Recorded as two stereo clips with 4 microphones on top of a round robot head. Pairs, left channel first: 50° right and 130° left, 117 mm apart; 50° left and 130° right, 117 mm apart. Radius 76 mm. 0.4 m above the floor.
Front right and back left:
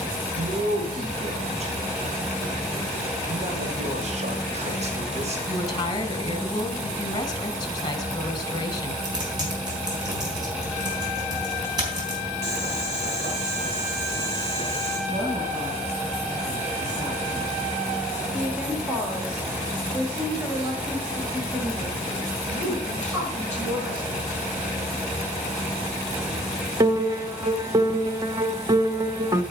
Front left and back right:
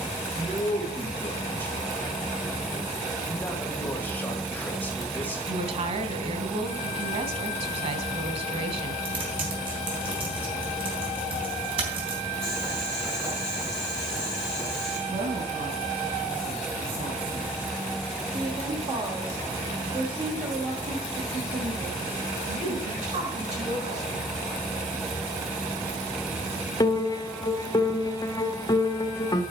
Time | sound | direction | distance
0.3 | a man speaking | 125° left | 2 m
5.5 | a woman speaking | 105° right | 1.9 m
9.1 | typing on a keyboard | 175° right | 4 m
12.4 | boiling | 130° left | 4 m
15.1 | a woman speaking | 170° right | 2.5 m
18.3 | a woman speaking | 155° right | 1.8 m
22.5 | a woman speaking | 160° right | 7.5 m
26.8 | a piano | 85° left | 1.0 m